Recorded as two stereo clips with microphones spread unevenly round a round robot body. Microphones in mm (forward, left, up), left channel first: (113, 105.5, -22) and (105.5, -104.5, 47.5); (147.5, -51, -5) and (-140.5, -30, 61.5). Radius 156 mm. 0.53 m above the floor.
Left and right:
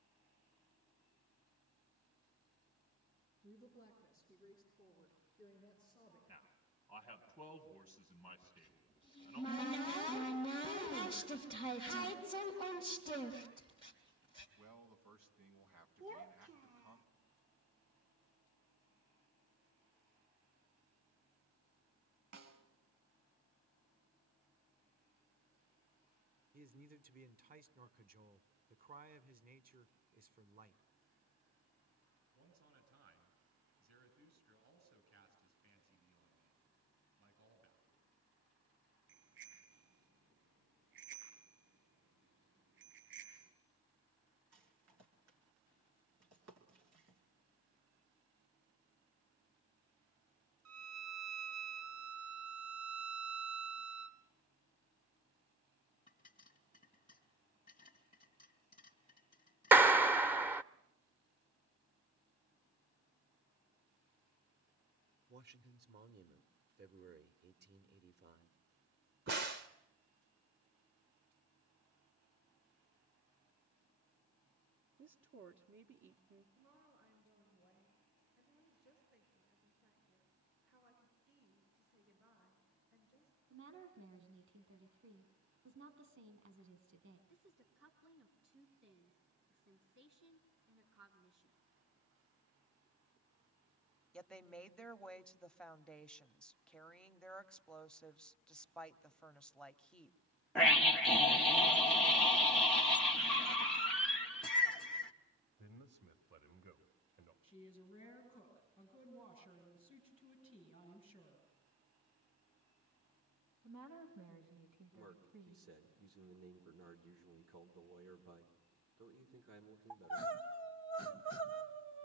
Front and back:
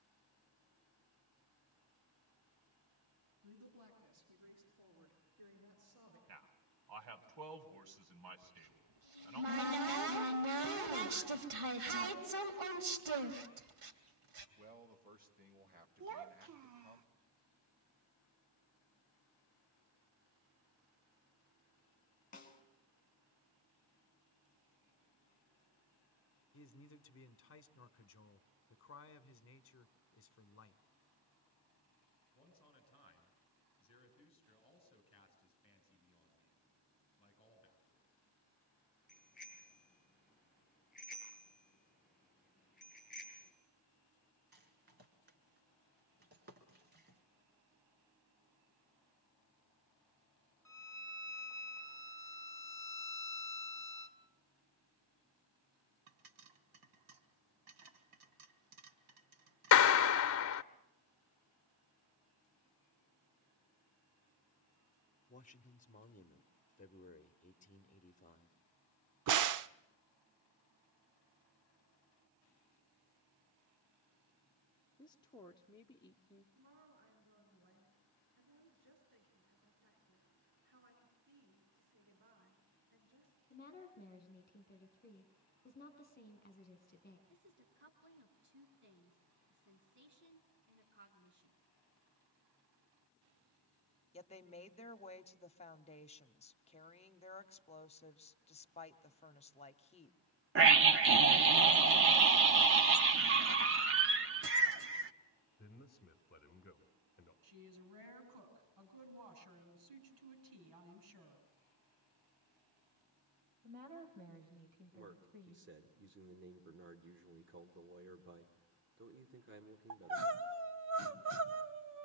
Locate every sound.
3.4 s a woman speaking: 155° right, 7 m; by 6.2 s 160° right, 8.5 m
6.3 s a man speaking: straight behind, 3.5 m
8.4 s a cupboard door: 170° right, 3.5 m
14.6 s a man speaking: 120° right, 3 m
16.0 s a child speaking: 160° right, 1.1 m
22.3 s a snare drum: 65° right, 3.5 m
26.5 s a man speaking: 35° right, 1.6 m
32.3 s a man speaking: 75° right, 5.5 m
39.1 s a bicycle bell: 65° right, 7.5 m
44.5 s a rattle: 130° right, 2.5 m
50.6 s a violin: 85° right, 1.0 m
56.1 s a pop: 150° left, 2.5 m
59.7 s a clap: straight ahead, 0.8 m
65.3 s a man speaking: 45° right, 1.4 m
69.3 s a crack: 155° right, 0.7 m
75.0 s a woman speaking: 65° right, 1.2 m
76.5 s a woman speaking: 130° right, 9 m
83.5 s a woman speaking: 65° right, 5.5 m
87.3 s a woman speaking: 130° right, 5 m
94.1 s a woman speaking: 30° left, 1.2 m
100.5 s a scream: 140° left, 0.9 m
105.6 s a man speaking: 50° right, 1.8 m
107.4 s a woman speaking: 170° right, 7.5 m
113.6 s a woman speaking: 120° right, 3.5 m
114.9 s a man speaking: 130° right, 2.0 m
119.9 s crying: 175° left, 2 m